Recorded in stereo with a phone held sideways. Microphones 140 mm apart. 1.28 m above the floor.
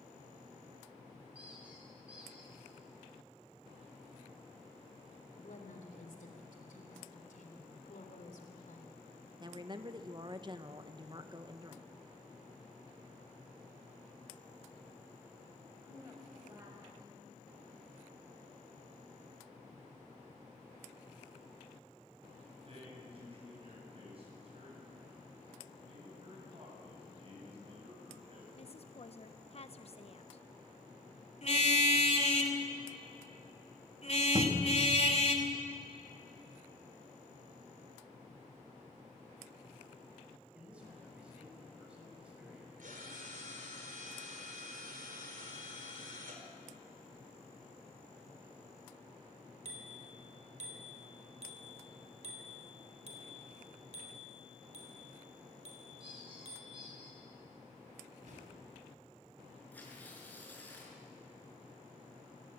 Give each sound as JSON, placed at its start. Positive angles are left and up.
{"t": 1.4, "sound": "a squeak", "side_deg": -10, "distance_m": 9.5}
{"t": 5.4, "sound": "a woman speaking", "side_deg": 70, "distance_m": 3.5}
{"t": 9.4, "sound": "a woman speaking", "side_deg": -35, "distance_m": 1.2}
{"t": 15.8, "sound": "a woman speaking", "side_deg": -25, "distance_m": 6.5}
{"t": 22.5, "sound": "a man speaking", "side_deg": -45, "distance_m": 9.5}
{"t": 28.6, "sound": "a woman speaking", "side_deg": 45, "distance_m": 1.1}
{"t": 31.4, "sound": "a car horn", "side_deg": 50, "distance_m": 3.0}
{"t": 34.4, "sound": "a cupboard door", "side_deg": -35, "distance_m": 1.9}
{"t": 40.5, "sound": "a man speaking", "side_deg": -10, "distance_m": 6.5}
{"t": 42.8, "sound": "a drill", "side_deg": -75, "distance_m": 4.5}
{"t": 49.6, "sound": "a bicycle bell", "side_deg": -60, "distance_m": 4.0}
{"t": 56.0, "sound": "a squeak", "side_deg": -40, "distance_m": 7.5}
{"t": 58.2, "sound": "a whoosh", "side_deg": -60, "distance_m": 7.0}
{"t": 59.7, "sound": "tearing paper", "side_deg": 10, "distance_m": 6.0}